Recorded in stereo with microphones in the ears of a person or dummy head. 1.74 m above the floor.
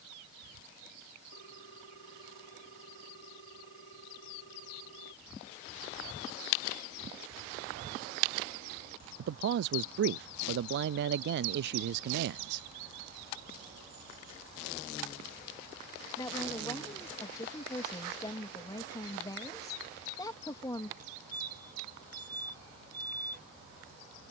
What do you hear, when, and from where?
1.3 s a ringtone: 70° left (ahead or behind)
9.2 s a man speaking: 50° right (ahead or behind)
16.2 s a woman speaking: 10° left (ahead or behind)
21.0 s a fire alarm: 55° right (ahead or behind)